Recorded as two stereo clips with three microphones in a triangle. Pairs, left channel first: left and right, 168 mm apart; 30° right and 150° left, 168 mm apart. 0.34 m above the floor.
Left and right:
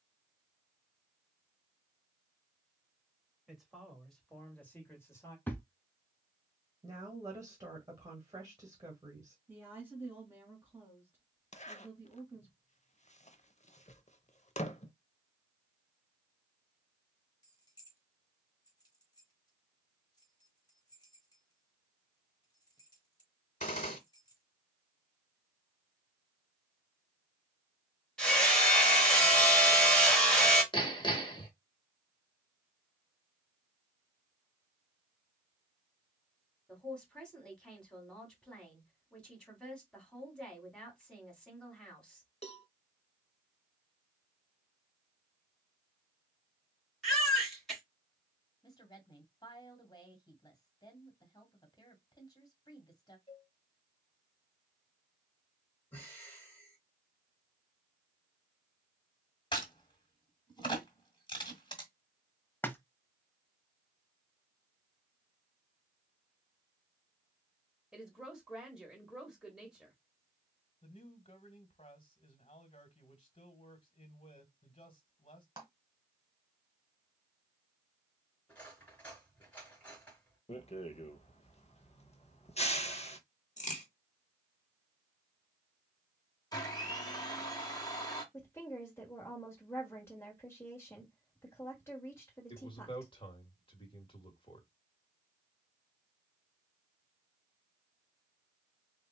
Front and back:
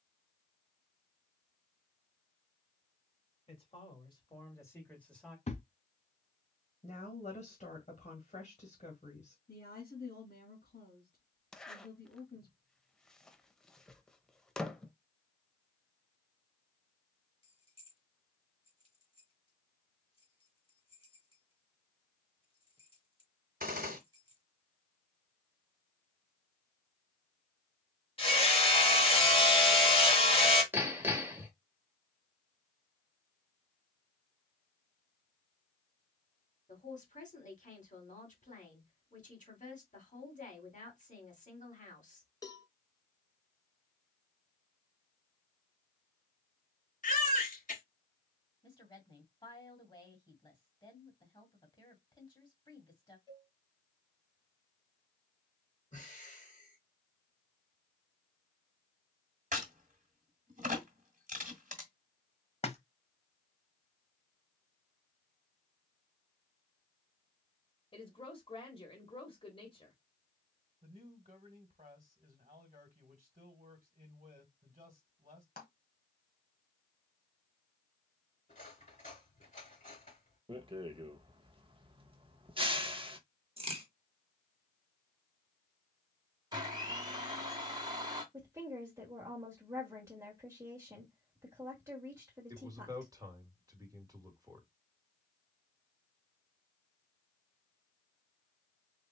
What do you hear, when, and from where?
3.5 s a man speaking: 5° right, 1.9 m; by 5.4 s 55° left, 1.5 m
5.5 s a thud: 10° left, 0.8 m
6.8 s a woman speaking: 30° right, 1.7 m
9.5 s a woman speaking: 15° right, 2.5 m
11.5 s a zipper: 55° left, 0.5 m
17.4 s keys jangling: 25° left, 1.7 m
23.6 s a gunshot: 125° left, 1.3 m
28.2 s hammering: 5° left, 1.5 m
30.7 s hammering: 85° left, 1.1 m
36.7 s a man speaking: 5° left, 2.5 m
42.4 s a cowbell: 35° left, 0.7 m
47.0 s a baby crying: 5° left, 2 m
48.6 s a woman speaking: 25° left, 2.0 m
53.3 s a cowbell: 30° left, 1.6 m
55.9 s breathing: 10° left, 2.5 m
59.5 s a crack: 140° left, 1.4 m
62.6 s a splash: 10° left, 0.7 m
67.9 s a woman speaking: 10° right, 1.3 m
70.8 s a man speaking: 125° left, 1.7 m
75.6 s a clap: 30° right, 2 m
78.5 s cutlery clinking: 10° left, 2.5 m
80.5 s a rattle: 110° left, 0.7 m
83.6 s a crack: 110° left, 1.3 m
86.5 s a blender: 120° left, 1.5 m
88.3 s a woman speaking: 120° left, 1.4 m
92.5 s a man speaking: 105° left, 1.4 m